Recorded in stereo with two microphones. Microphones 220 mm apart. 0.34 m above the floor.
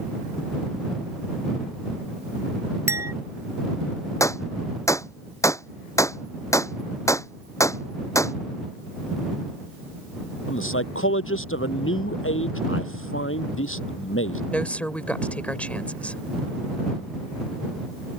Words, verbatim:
I'm the psychologist of a new age. I find this amazing. No, sir, we've got to take our chances.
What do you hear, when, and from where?
2.9 s a clink: 10° right (ahead or behind)
4.2 s a gunshot: 15° left (ahead or behind)
10.5 s a man speaking: 70° left (ahead or behind)
14.5 s a woman speaking: 5° left (ahead or behind)